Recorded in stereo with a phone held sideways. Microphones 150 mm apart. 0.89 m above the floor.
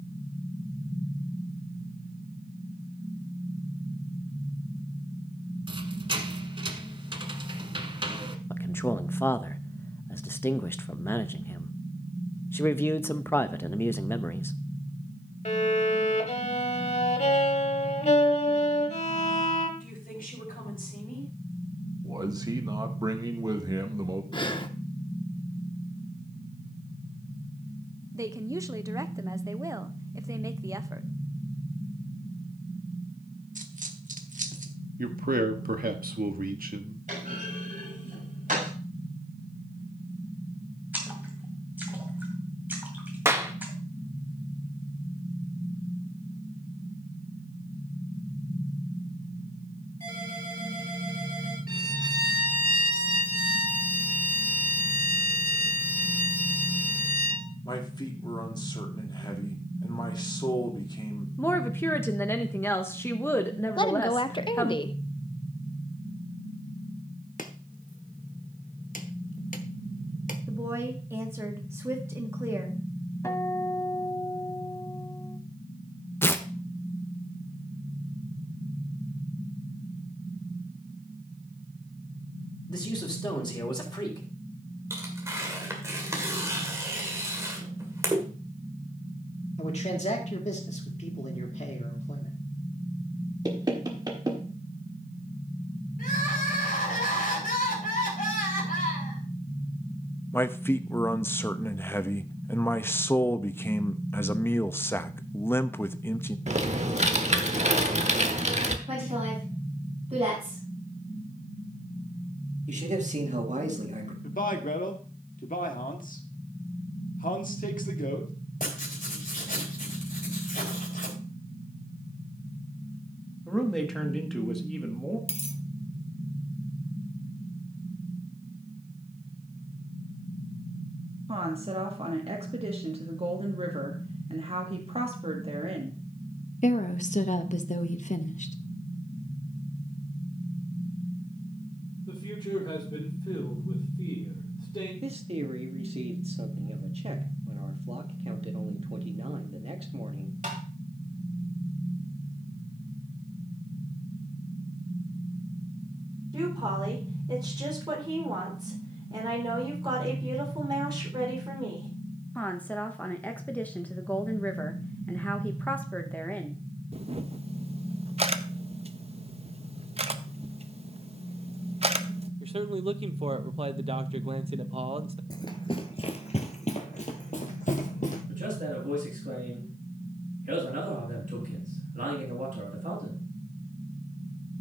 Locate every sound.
5.7 s a squeak: 35° right (ahead or behind), 1.0 m
8.5 s a man speaking: 15° left (ahead or behind), 0.5 m
15.4 s a violin: 50° left (ahead or behind), 1.0 m
19.8 s a woman speaking: 80° left, 4.5 m
22.0 s a man speaking: 25° right (ahead or behind), 1.1 m
24.3 s breathing: 35° left (ahead or behind), 0.7 m
28.1 s a woman speaking: 20° right (ahead or behind), 0.6 m
33.5 s a dropped coin: 60° right (ahead or behind), 0.9 m
35.0 s a man speaking: 75° right (ahead or behind), 1.1 m
37.1 s a clunk: 55° right (ahead or behind), 6.5 m
40.9 s a splash: 10° right (ahead or behind), 2 m
43.2 s a clap: 15° right (ahead or behind), 0.8 m
50.0 s a ringtone: 45° right (ahead or behind), 7.5 m
51.7 s a violin: 80° left, 1.7 m
57.6 s a man speaking: 30° left (ahead or behind), 1.7 m
61.4 s a woman speaking: 15° left (ahead or behind), 0.8 m
63.8 s a woman speaking: 35° left (ahead or behind), 0.6 m
67.4 s chopping: 60° left (ahead or behind), 0.9 m
70.5 s a woman speaking: 15° right (ahead or behind), 1.6 m
73.2 s a guitar: 20° left (ahead or behind), 1.4 m
76.2 s tearing paper: 15° left (ahead or behind), 0.7 m
82.7 s a man speaking: 30° left (ahead or behind), 3 m
84.9 s tearing paper: 20° right (ahead or behind), 2.0 m
89.6 s a man speaking: 50° left (ahead or behind), 1.9 m
93.5 s knocking: 25° right (ahead or behind), 1.5 m
96.0 s crying: 75° left (ahead or behind), 3.5 m
100.3 s a man speaking: 15° left (ahead or behind), 0.6 m
106.5 s typing on a keyboard: 50° right (ahead or behind), 1.0 m
108.9 s a woman speaking: 45° right (ahead or behind), 6 m
112.7 s a man speaking: 55° right (ahead or behind), 1.8 m
114.2 s a man speaking: 65° left (ahead or behind), 1.5 m
118.6 s writing: 65° left (ahead or behind), 4 m
123.5 s a man speaking: 5° left (ahead or behind), 1.6 m
125.3 s a dropped coin: 45° left (ahead or behind), 1.4 m
131.3 s a woman speaking: 40° right (ahead or behind), 1.6 m
136.6 s a woman speaking: 55° left (ahead or behind), 0.6 m
142.1 s a man speaking: 35° left (ahead or behind), 2.5 m
145.0 s a man speaking: 45° right (ahead or behind), 1.2 m
150.4 s tapping: 60° right (ahead or behind), 1.8 m
156.3 s a woman speaking: 30° right (ahead or behind), 4 m
162.3 s a woman speaking: 10° left (ahead or behind), 0.9 m
166.9 s a camera shutter: 45° right (ahead or behind), 0.6 m
172.4 s a man speaking: 40° right (ahead or behind), 0.6 m
175.3 s running footsteps: 25° left (ahead or behind), 0.9 m; by 178.2 s 60° left (ahead or behind), 2 m
178.3 s a man speaking: 60° right (ahead or behind), 8 m